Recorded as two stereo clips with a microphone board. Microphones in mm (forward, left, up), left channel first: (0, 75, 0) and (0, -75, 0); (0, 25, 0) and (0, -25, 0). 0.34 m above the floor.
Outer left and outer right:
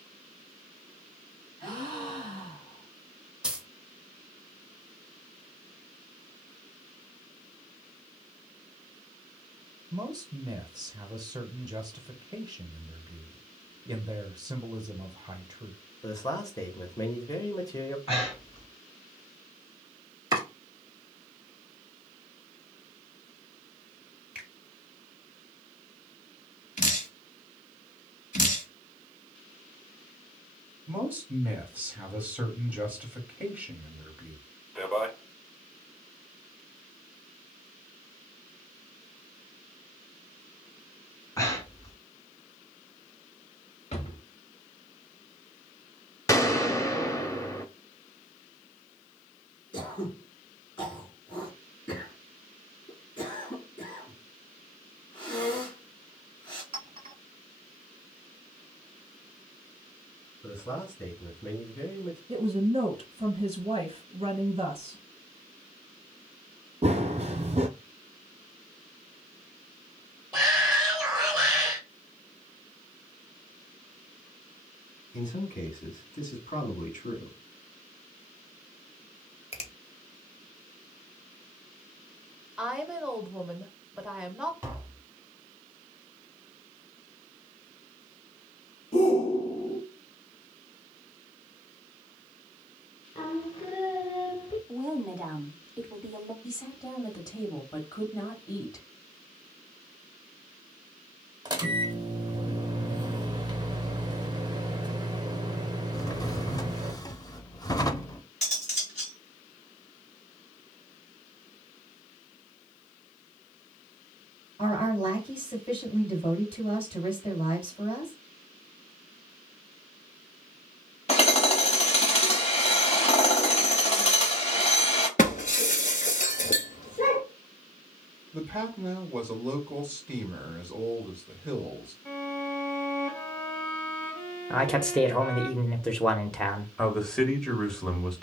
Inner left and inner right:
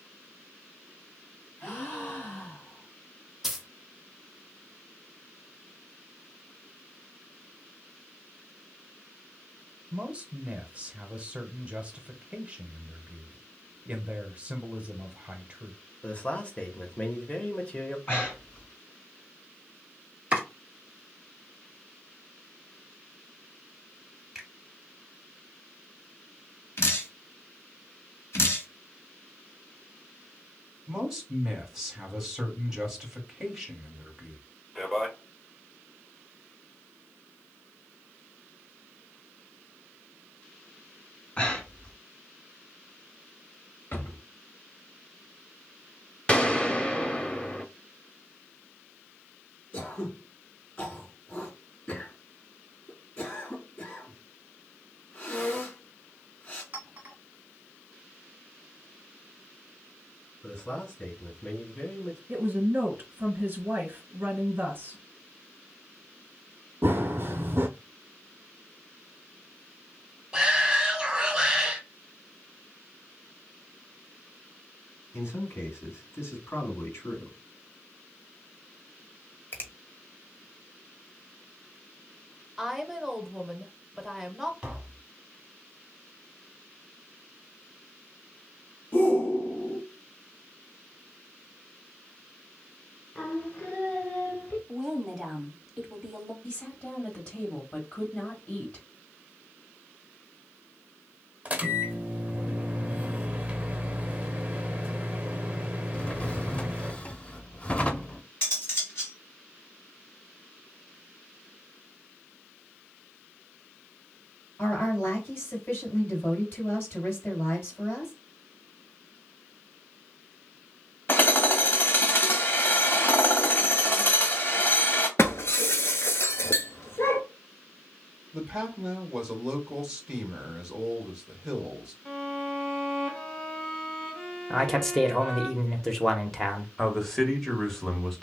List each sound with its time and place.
1.6 s a gasp: 35° left (ahead or behind), 2.5 m
3.4 s a dropped coin: 5° right (ahead or behind), 1.2 m
9.9 s a man speaking: 25° right (ahead or behind), 0.9 m
16.0 s a man speaking: 25° left (ahead or behind), 0.9 m
18.1 s breathing: 40° left (ahead or behind), 2 m
20.3 s chopping: 25° right (ahead or behind), 2 m
24.4 s a finger snap: 10° right (ahead or behind), 2.5 m
26.8 s dripping: 60° left (ahead or behind), 1.3 m
30.9 s a man speaking: 10° right (ahead or behind), 1.7 m
34.8 s a man speaking: centre (ahead or behind), 1.1 m
41.4 s breathing: 20° left (ahead or behind), 1.1 m
43.9 s a drawer: 50° left (ahead or behind), 0.9 m
46.3 s a gunshot: 20° left (ahead or behind), 0.6 m
49.7 s throat clearing: 30° left (ahead or behind), 3 m
56.7 s a clink: 40° right (ahead or behind), 1.8 m
60.4 s a man speaking: 15° left (ahead or behind), 1.8 m
62.3 s a woman speaking: 40° right (ahead or behind), 1.9 m
66.8 s running footsteps: 45° right (ahead or behind), 0.6 m
70.3 s a shout: 5° right (ahead or behind), 1.0 m
75.1 s a man speaking: 60° left (ahead or behind), 2 m
79.5 s a finger snap: 45° left (ahead or behind), 1.0 m
82.6 s a woman speaking: 5° right (ahead or behind), 0.9 m
84.6 s tapping: 15° right (ahead or behind), 1.3 m
88.9 s a shout: 45° left (ahead or behind), 1.1 m
93.2 s singing: 35° left (ahead or behind), 1.2 m
94.7 s a woman speaking: 10° right (ahead or behind), 1.7 m
96.4 s a woman speaking: 25° left (ahead or behind), 1.9 m
101.5 s a microwave: 25° right (ahead or behind), 0.9 m
105.9 s a drawer: 25° left (ahead or behind), 0.5 m
108.4 s cutlery clinking: 55° left (ahead or behind), 3 m
114.6 s a woman speaking: 45° left (ahead or behind), 3 m
121.1 s hammering: 45° left (ahead or behind), 0.8 m
125.2 s breaking glass: 60° left (ahead or behind), 0.6 m
128.3 s a man speaking: 15° right (ahead or behind), 1.1 m
132.1 s a violin: 15° left (ahead or behind), 1.4 m
134.5 s a man speaking: 5° left (ahead or behind), 0.8 m
136.8 s a man speaking: 5° left (ahead or behind), 1.1 m